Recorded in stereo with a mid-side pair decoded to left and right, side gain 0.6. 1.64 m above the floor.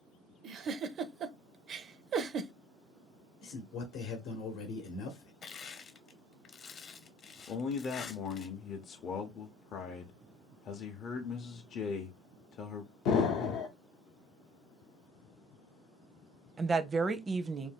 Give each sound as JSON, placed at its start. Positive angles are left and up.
{"t": 0.4, "sound": "a giggle", "azimuth_deg": -45, "distance_m": 0.5}
{"t": 3.4, "sound": "a man speaking", "azimuth_deg": 70, "distance_m": 0.9}
{"t": 5.4, "sound": "crushing", "azimuth_deg": 50, "distance_m": 1.0}
{"t": 7.5, "sound": "a man speaking", "azimuth_deg": 50, "distance_m": 0.7}
{"t": 13.1, "sound": "an explosion", "azimuth_deg": 65, "distance_m": 0.7}
{"t": 16.6, "sound": "a woman speaking", "azimuth_deg": -25, "distance_m": 0.5}